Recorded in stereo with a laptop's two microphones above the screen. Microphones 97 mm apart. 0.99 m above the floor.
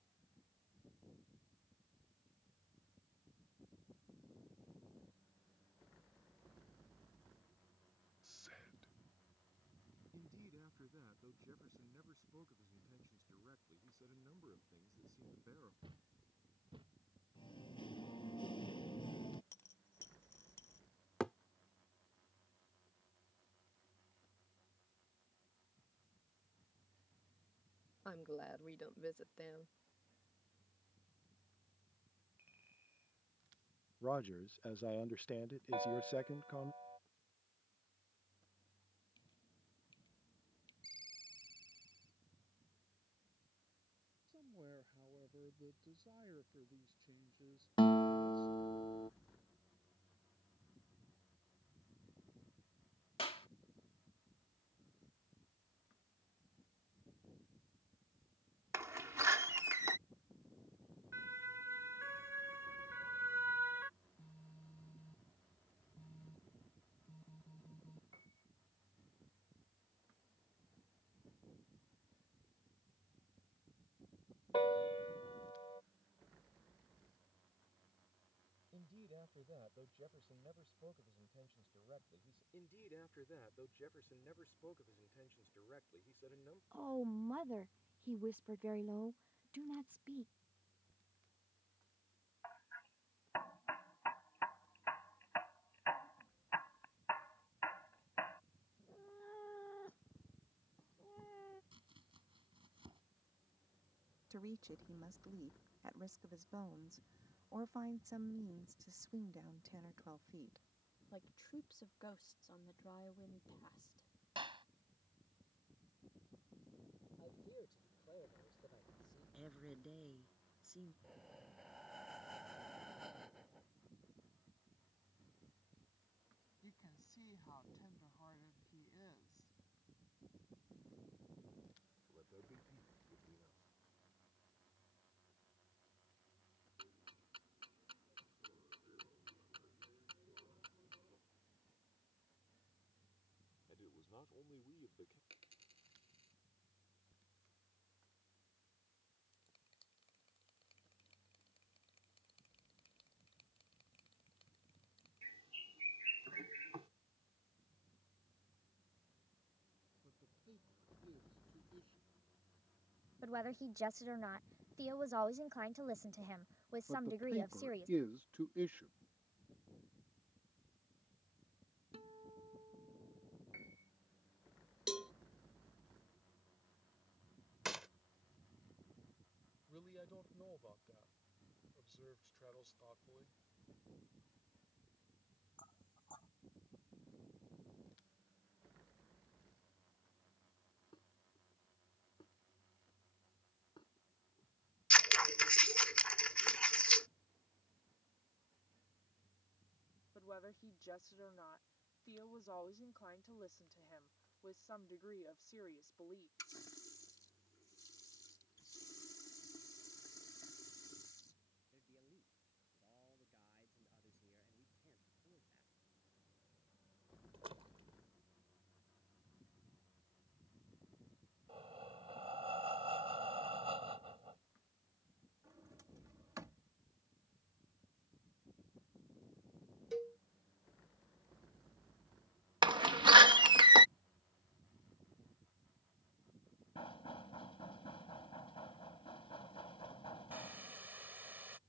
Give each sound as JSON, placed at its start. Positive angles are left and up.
{"t": 8.2, "sound": "whispering", "side_deg": 0}
{"t": 10.1, "sound": "a man speaking", "side_deg": -35}
{"t": 15.8, "sound": "a thud", "side_deg": -55}
{"t": 17.4, "sound": "singing", "side_deg": 55}
{"t": 19.5, "sound": "a dropped coin", "side_deg": 25}
{"t": 21.2, "sound": "a thud", "side_deg": 10}
{"t": 28.1, "sound": "a woman speaking", "side_deg": 10}
{"t": 32.4, "sound": "a clink", "side_deg": -20}
{"t": 34.0, "sound": "a man speaking", "side_deg": 15}
{"t": 35.7, "sound": "a piano", "side_deg": -75}
{"t": 39.2, "sound": "dripping", "side_deg": 50}
{"t": 40.8, "sound": "a ringtone", "side_deg": 65}
{"t": 44.3, "sound": "a man speaking", "side_deg": -50}
{"t": 47.8, "sound": "a guitar", "side_deg": 55}
{"t": 53.2, "sound": "a clap", "side_deg": 70}
{"t": 58.7, "sound": "a door slam", "side_deg": -30}
{"t": 61.1, "sound": "a siren", "side_deg": -30}
{"t": 64.0, "sound": "a phone buzzing", "side_deg": 15}
{"t": 68.1, "sound": "a piano", "side_deg": -80}
{"t": 74.5, "sound": "a piano", "side_deg": 70}
{"t": 78.7, "sound": "a man speaking", "side_deg": -75}
{"t": 82.5, "sound": "a man speaking", "side_deg": 25}
{"t": 86.7, "sound": "a woman speaking", "side_deg": -20}
{"t": 92.4, "sound": "hammering", "side_deg": 25}
{"t": 98.7, "sound": "a cat meowing", "side_deg": 15}
{"t": 101.7, "sound": "chopping", "side_deg": -60}
{"t": 104.3, "sound": "a woman speaking", "side_deg": -35}
{"t": 111.1, "sound": "a woman speaking", "side_deg": 45}
{"t": 114.3, "sound": "a clap", "side_deg": -60}
{"t": 117.2, "sound": "a man speaking", "side_deg": 50}
{"t": 119.3, "sound": "a woman speaking", "side_deg": -5}
{"t": 121.0, "sound": "breathing", "side_deg": -5}
{"t": 126.6, "sound": "a woman speaking", "side_deg": 40}
{"t": 132.1, "sound": "a man speaking", "side_deg": -30}
{"t": 136.8, "sound": "ticking", "side_deg": -65}
{"t": 143.7, "sound": "a man speaking", "side_deg": 70}
{"t": 145.3, "sound": "a dropped coin", "side_deg": -80}
{"t": 149.3, "sound": "a finger snap", "side_deg": 75}
{"t": 155.2, "sound": "a bird", "side_deg": -85}
{"t": 160.0, "sound": "a man speaking", "side_deg": -65}
{"t": 163.2, "sound": "a woman speaking", "side_deg": -30}
{"t": 166.9, "sound": "a man speaking", "side_deg": -20}
{"t": 171.9, "sound": "a guitar", "side_deg": -90}
{"t": 173.5, "sound": "a piano", "side_deg": -35}
{"t": 174.9, "sound": "a cowbell", "side_deg": -5}
{"t": 177.7, "sound": "a gunshot", "side_deg": -5}
{"t": 179.7, "sound": "a man speaking", "side_deg": 0}
{"t": 185.6, "sound": "knocking", "side_deg": 55}
{"t": 190.9, "sound": "dishes clattering", "side_deg": 55}
{"t": 194.9, "sound": "scissors", "side_deg": 10}
{"t": 200.2, "sound": "a woman speaking", "side_deg": 40}
{"t": 206.4, "sound": "a running tap", "side_deg": 35}
{"t": 211.7, "sound": "a man speaking", "side_deg": -30}
{"t": 217.3, "sound": "a splash", "side_deg": -80}
{"t": 221.5, "sound": "breathing", "side_deg": -75}
{"t": 225.4, "sound": "a sliding door", "side_deg": -35}
{"t": 229.9, "sound": "a cowbell", "side_deg": -5}
{"t": 232.6, "sound": "a door slam", "side_deg": -55}
{"t": 236.8, "sound": "knocking", "side_deg": 65}
{"t": 240.3, "sound": "a hiss", "side_deg": -20}